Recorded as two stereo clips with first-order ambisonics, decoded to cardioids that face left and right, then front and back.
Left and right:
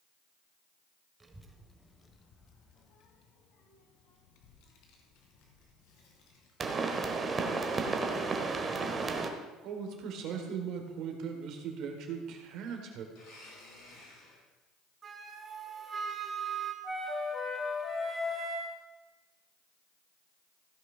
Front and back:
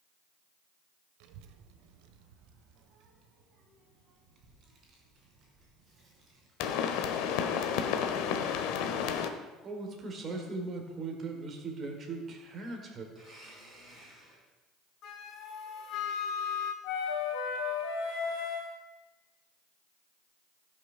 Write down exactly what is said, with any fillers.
Oh, it's precisely my point that Mister Datcher can't have...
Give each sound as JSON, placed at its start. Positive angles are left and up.
{"t": 1.2, "sound": "a child speaking", "azimuth_deg": -165, "distance_m": 1.1}
{"t": 6.6, "sound": "a pop", "azimuth_deg": -20, "distance_m": 1.0}
{"t": 9.6, "sound": "a man speaking", "azimuth_deg": -120, "distance_m": 1.8}
{"t": 13.2, "sound": "a blender", "azimuth_deg": 105, "distance_m": 5.5}
{"t": 15.0, "sound": "a flute", "azimuth_deg": -30, "distance_m": 1.3}
{"t": 16.8, "sound": "a flute", "azimuth_deg": 10, "distance_m": 1.4}